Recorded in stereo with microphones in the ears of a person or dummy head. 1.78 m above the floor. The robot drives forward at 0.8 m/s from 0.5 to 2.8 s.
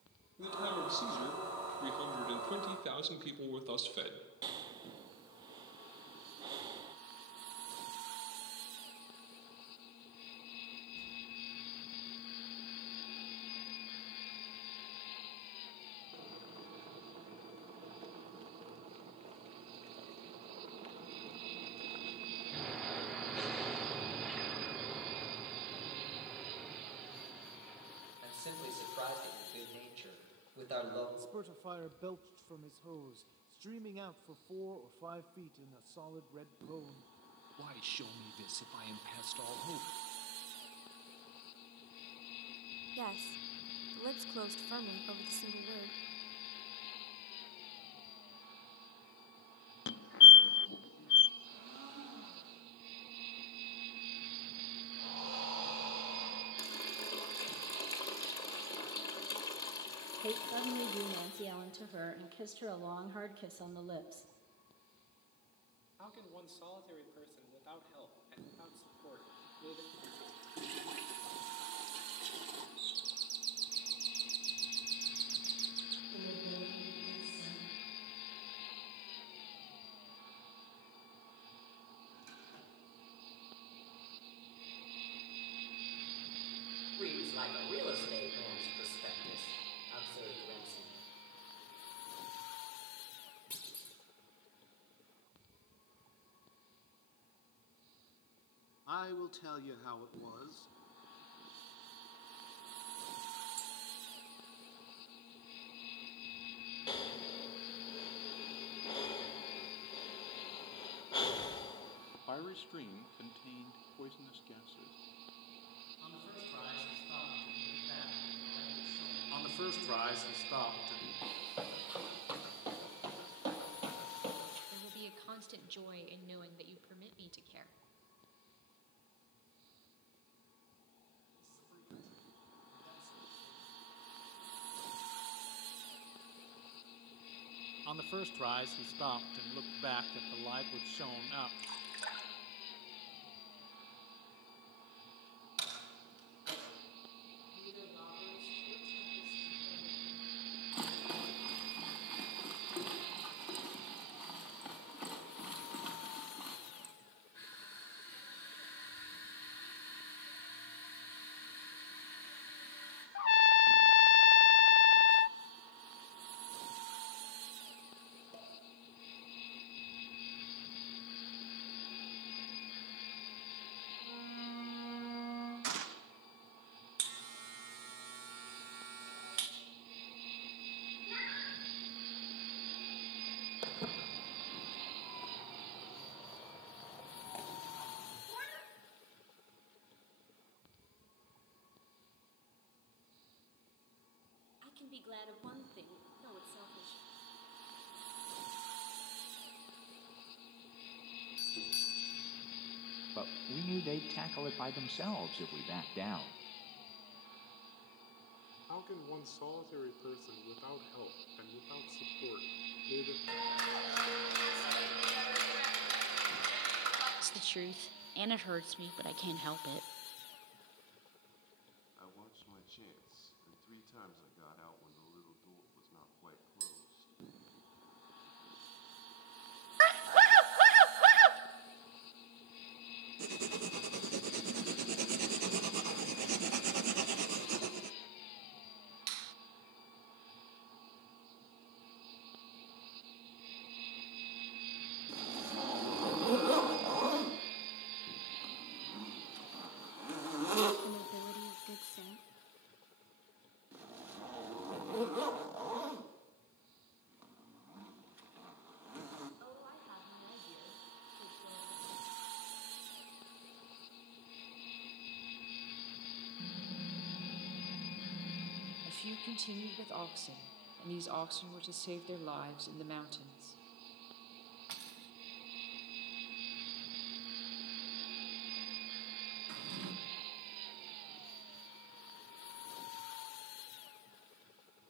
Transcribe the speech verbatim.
In the time of Caesar, three hundred twenty thousand people were thus fed. Simply surprised at your good nature. With our low... A spurt of fire belched from his hose, streaming out for four or five feet in a solid red cone. Why show me this if I am past all hope? Yes. The lips closed firmly over the single word. Kate suddenly drew Nancy Ellen to her and kissed her a long, hard kiss on the lips. How can one solitary person, without help and without support, live in Reads like a real estate man's prospectus. Observed Remsen. I will tell you how it was. Fiery stream contained poisonous gases. On the first rise, he stopped to get back. On the first rise, he stopped to... There will be a constant joy in knowing that you permit me to care. On the first rise, he stopped and looked back at the light which shone up. I can be glad of one thing, though it's selfish. But we knew they'd tackle it by themselves if we backed down. How can one solitary person without help and without support live in... It's the truth, and it hurts me, but I can't help it. I watched my chance, and three times I got out when the little door was not quite closed. A few continued with oxen, and these oxen were to save their lives in the mountains.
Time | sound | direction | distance
0.4 | a man speaking | 25° right (ahead or behind) | 4.5 m
4.4 | breathing | 25° right (ahead or behind) | 0.8 m
11.0 | a whoosh | 70° right (ahead or behind) | 8.5 m
16.1 | boiling | 25° right (ahead or behind) | 1.7 m
22.5 | an explosion | 5° left (ahead or behind) | 5 m
28.2 | a man speaking | 40° right (ahead or behind) | 7.5 m
31.2 | a man speaking | 25° right (ahead or behind) | 0.6 m
37.6 | a man speaking | 50° right (ahead or behind) | 1.4 m
43.0 | a woman speaking | 65° right (ahead or behind) | 0.8 m
49.9 | a fire alarm | 60° left (ahead or behind) | 0.6 m
51.4 | a blender | 50° right (ahead or behind) | 9 m
55.0 | breathing | 80° right | 6.5 m
56.6 | a running tap | 20° left (ahead or behind) | 2.0 m
60.2 | a woman speaking | 20° right (ahead or behind) | 1.2 m
66.0 | a man speaking | 10° right (ahead or behind) | 2.5 m
69.9 | a toilet flushing | 40° right (ahead or behind) | 2.0 m
72.8 | a doorbell | 50° right (ahead or behind) | 0.8 m
76.1 | a woman speaking | 85° right | 8.5 m
82.1 | a drawer | 70° right (ahead or behind) | 6.5 m
87.0 | a woman speaking | 40° right (ahead or behind) | 6.5 m
93.5 | a clunk | centre (ahead or behind) | 3 m
98.9 | a man speaking | 65° left (ahead or behind) | 0.7 m
103.6 | tapping | 60° right (ahead or behind) | 0.5 m
106.9 | breathing | 20° left (ahead or behind) | 0.6 m
112.3 | a man speaking | 30° left (ahead or behind) | 1.0 m
116.0 | a man speaking | 55° right (ahead or behind) | 9.5 m
119.3 | a man speaking | 60° right (ahead or behind) | 3.5 m
121.2 | running footsteps | 5° left (ahead or behind) | 4 m
124.7 | a woman speaking | 60° right (ahead or behind) | 1.4 m
131.4 | a man speaking | 70° right (ahead or behind) | 7.5 m
137.8 | a man speaking | 25° right (ahead or behind) | 0.6 m
141.6 | dripping | 55° right (ahead or behind) | 2 m
145.6 | a door slam | 65° right (ahead or behind) | 7 m
147.5 | a woman speaking | 55° right (ahead or behind) | 7 m
150.7 | a rattle | 10° right (ahead or behind) | 3 m
157.3 | crushing | 5° left (ahead or behind) | 9.5 m
163.2 | a trumpet | 55° left (ahead or behind) | 0.5 m
168.3 | a pop | 50° right (ahead or behind) | 6.5 m
174.0 | a flute | 65° right (ahead or behind) | 6.5 m
175.6 | a gunshot | 65° right (ahead or behind) | 1.9 m
177.0 | a buzzer | 50° right (ahead or behind) | 2.5 m
181.1 | a cat meowing | centre (ahead or behind) | 6.5 m
183.6 | footsteps | 25° right (ahead or behind) | 2.5 m
188.3 | a cat meowing | centre (ahead or behind) | 2.5 m
194.6 | a woman speaking | 35° right (ahead or behind) | 3 m
201.4 | a doorbell | 35° left (ahead or behind) | 1.9 m
203.2 | a man speaking | 5° left (ahead or behind) | 0.6 m
208.7 | a man speaking | 60° left (ahead or behind) | 0.8 m
213.3 | a clap | 80° right | 6.5 m
217.2 | a woman speaking | 60° right (ahead or behind) | 0.6 m
222.0 | a man speaking | 30° left (ahead or behind) | 1.7 m
226.6 | tapping | 75° right (ahead or behind) | 4 m
229.8 | a scream | 35° right (ahead or behind) | 0.6 m
233.2 | writing | 45° right (ahead or behind) | 0.7 m
239.1 | a finger snap | 70° right (ahead or behind) | 0.5 m
245.1 | a zipper | 5° right (ahead or behind) | 1.5 m
250.8 | a woman speaking | 60° left (ahead or behind) | 0.7 m
253.7 | a zipper | 5° right (ahead or behind) | 1.0 m
259.4 | a woman speaking | 50° right (ahead or behind) | 2.5 m
266.4 | typing on a keyboard | 35° right (ahead or behind) | 5.5 m
268.9 | a woman speaking | 35° right (ahead or behind) | 1.3 m
274.7 | cutlery clinking | 60° right (ahead or behind) | 1.6 m
279.5 | a drawer | 60° right (ahead or behind) | 2.0 m